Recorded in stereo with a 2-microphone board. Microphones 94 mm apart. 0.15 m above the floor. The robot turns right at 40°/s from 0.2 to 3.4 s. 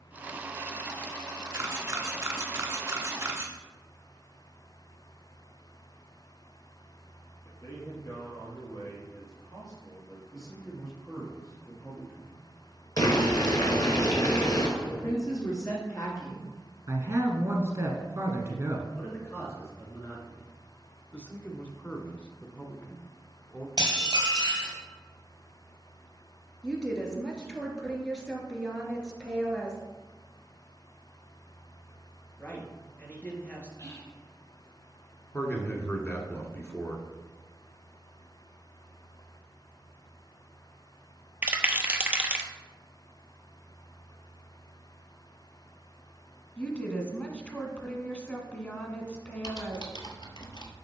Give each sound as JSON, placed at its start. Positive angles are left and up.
{"t": 1.5, "sound": "a camera shutter", "side_deg": -35, "distance_m": 1.5}
{"t": 7.5, "sound": "a man speaking", "side_deg": 40, "distance_m": 3.0}
{"t": 10.3, "sound": "a man speaking", "side_deg": 5, "distance_m": 3.0}
{"t": 13.0, "sound": "boiling", "side_deg": 50, "distance_m": 1.6}
{"t": 14.8, "sound": "a woman speaking", "side_deg": 40, "distance_m": 2.0}
{"t": 16.9, "sound": "a man speaking", "side_deg": -30, "distance_m": 1.8}
{"t": 18.9, "sound": "a man speaking", "side_deg": 30, "distance_m": 3.0}
{"t": 21.1, "sound": "a man speaking", "side_deg": 20, "distance_m": 1.0}
{"t": 23.8, "sound": "dishes clattering", "side_deg": -50, "distance_m": 2.5}
{"t": 26.6, "sound": "a woman speaking", "side_deg": 10, "distance_m": 2.0}
{"t": 32.4, "sound": "a man speaking", "side_deg": 20, "distance_m": 2.0}
{"t": 33.8, "sound": "whispering", "side_deg": 35, "distance_m": 2.0}
{"t": 35.3, "sound": "a man speaking", "side_deg": 30, "distance_m": 1.5}
{"t": 41.4, "sound": "a rattle", "side_deg": -15, "distance_m": 0.8}
{"t": 46.6, "sound": "a woman speaking", "side_deg": 15, "distance_m": 1.3}
{"t": 49.4, "sound": "typing on a keyboard", "side_deg": 65, "distance_m": 1.0}